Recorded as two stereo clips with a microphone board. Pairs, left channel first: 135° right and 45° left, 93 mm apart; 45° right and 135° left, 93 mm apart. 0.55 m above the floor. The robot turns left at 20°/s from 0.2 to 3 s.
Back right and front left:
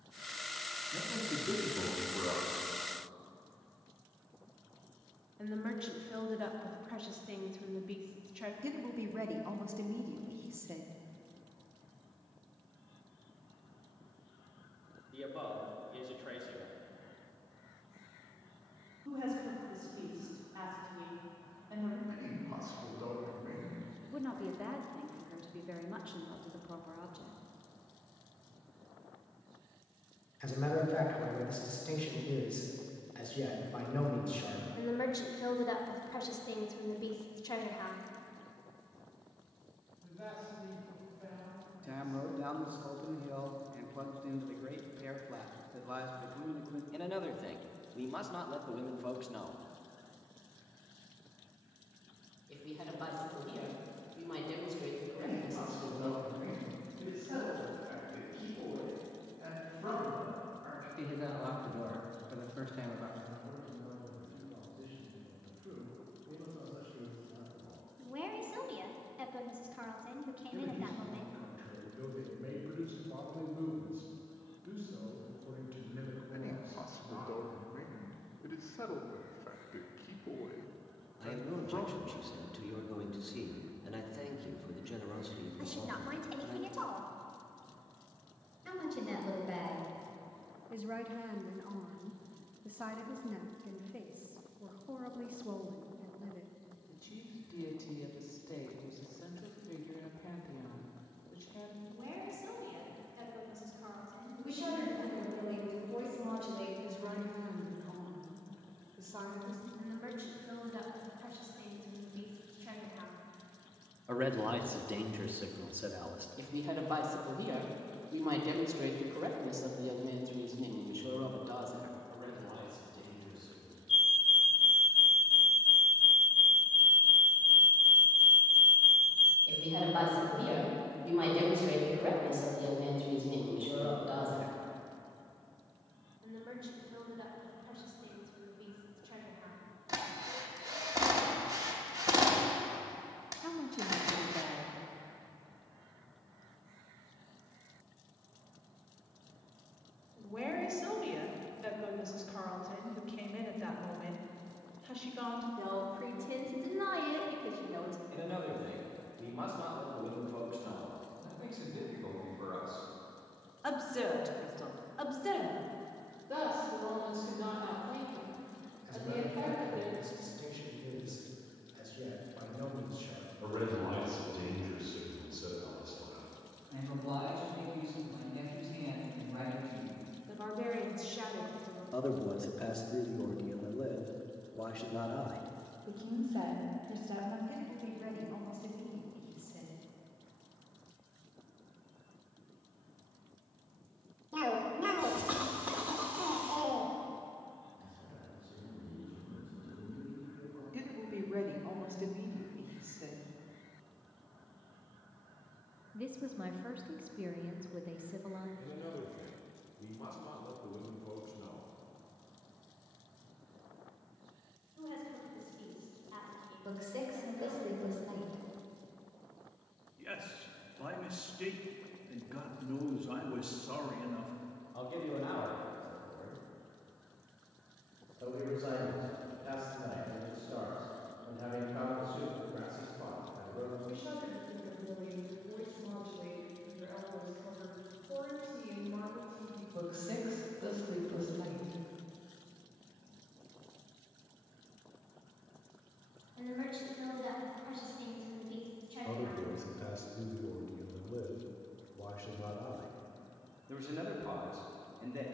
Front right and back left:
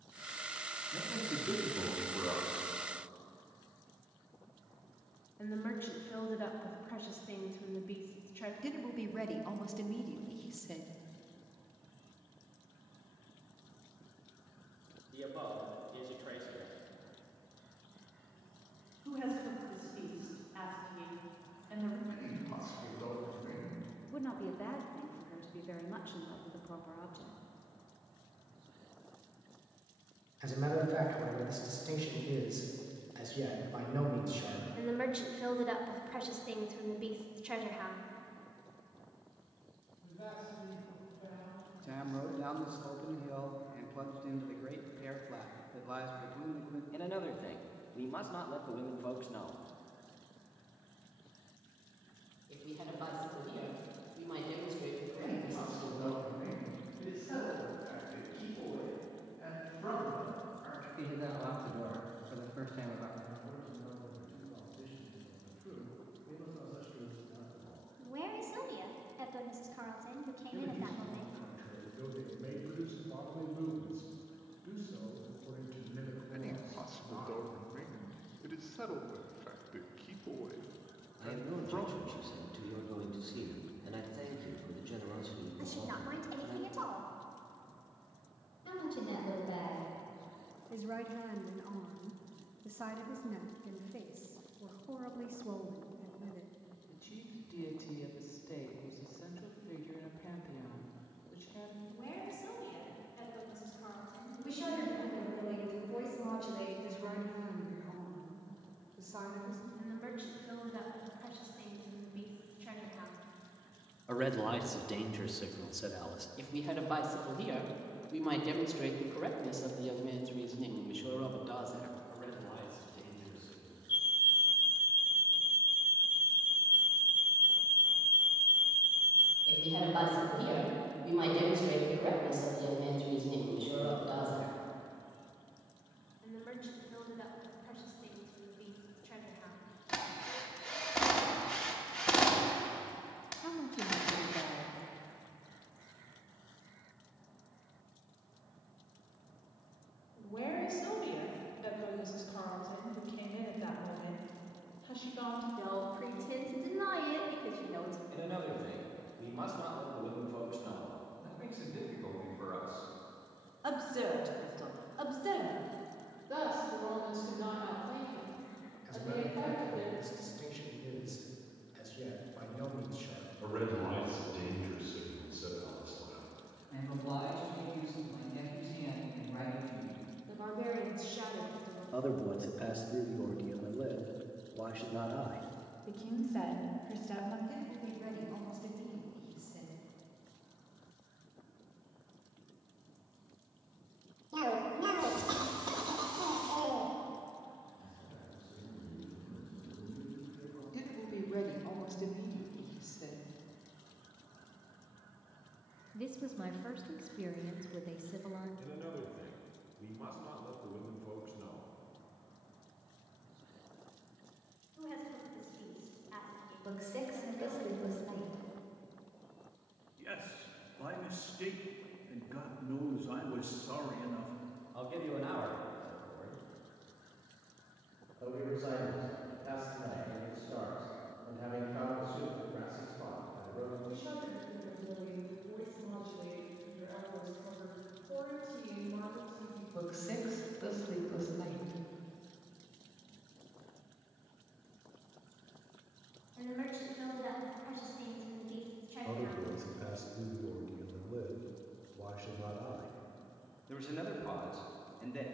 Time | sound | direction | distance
0.9 | a man speaking | 95° left | 1.3 m
5.4 | a woman speaking | 20° right | 0.6 m
8.6 | a woman speaking | 40° left | 0.7 m
15.1 | a man speaking | 125° left | 1.4 m
19.1 | a woman speaking | 65° left | 1.5 m
22.1 | a man speaking | 5° left | 2.5 m
24.0 | a woman speaking | 15° right | 0.7 m
30.4 | a man speaking | 150° left | 1.8 m
34.8 | a woman speaking | 150° right | 0.8 m
40.0 | a man speaking | 20° right | 3 m
41.8 | a man speaking | 85° left | 0.6 m
46.9 | a man speaking | 40° right | 0.6 m
52.5 | a woman speaking | 135° left | 2 m
55.2 | a man speaking | 35° left | 3.5 m
61.0 | a man speaking | 120° left | 0.9 m
63.2 | a man speaking | 55° left | 1.6 m
68.0 | a woman speaking | 110° left | 0.8 m
70.5 | a man speaking | 95° left | 1.4 m
76.3 | a man speaking | 135° right | 0.7 m
81.2 | a man speaking | 135° left | 1.0 m
85.6 | a woman speaking | 120° left | 0.8 m
88.7 | a woman speaking | 35° right | 2.5 m
90.7 | a woman speaking | 100° left | 0.6 m
96.9 | a woman speaking | 90° right | 0.8 m
101.8 | a woman speaking | 5° left | 1.9 m
104.4 | a woman speaking | 40° left | 3.5 m
106.8 | a woman speaking | 90° left | 1.5 m
109.8 | a woman speaking | 75° left | 1.3 m
114.1 | a man speaking | 45° left | 0.6 m
116.4 | a woman speaking | 45° left | 0.9 m
122.1 | a man speaking | 25° left | 2 m
123.9 | a fire alarm | 130° left | 1.9 m
129.5 | a woman speaking | 115° left | 3.5 m
136.2 | a woman speaking | 30° left | 1.7 m
139.9 | a drill | 30° left | 0.9 m
143.4 | a woman speaking | 60° right | 0.7 m
150.2 | a woman speaking | 35° right | 1.3 m
155.6 | a woman speaking | 90° left | 1.1 m
158.1 | a man speaking | 110° left | 1.9 m
161.2 | a man speaking | 65° left | 3 m
163.6 | a woman speaking | 135° left | 1.2 m
166.3 | a woman speaking | 100° left | 1.4 m
168.8 | a man speaking | 40° left | 2 m
173.4 | a man speaking | 65° left | 2 m
176.7 | a man speaking | 20° left | 3.5 m
180.3 | a woman speaking | 130° left | 1.2 m
181.9 | a man speaking | 160° left | 0.8 m
185.9 | a woman speaking | 40° left | 1.3 m
187.5 | a woman speaking | 110° left | 2.5 m
194.3 | a cough | 115° left | 1.1 m
197.8 | a man speaking | 105° left | 3.5 m
200.7 | a woman speaking | 15° right | 1.1 m
205.9 | a woman speaking | 80° left | 0.6 m
208.6 | a man speaking | 170° right | 1.4 m
214.8 | a woman speaking | 65° left | 2 m
216.7 | a woman speaking | 80° left | 1.6 m
220.0 | a man speaking | 115° left | 1.0 m
224.7 | a man speaking | straight behind | 1.2 m
228.2 | a man speaking | 90° left | 1.8 m
233.8 | a woman speaking | 115° left | 1.7 m
239.7 | a woman speaking | 45° left | 2.5 m
246.4 | a woman speaking | 70° left | 3 m
249.1 | a man speaking | 175° left | 1.2 m
253.7 | a man speaking | 30° left | 0.8 m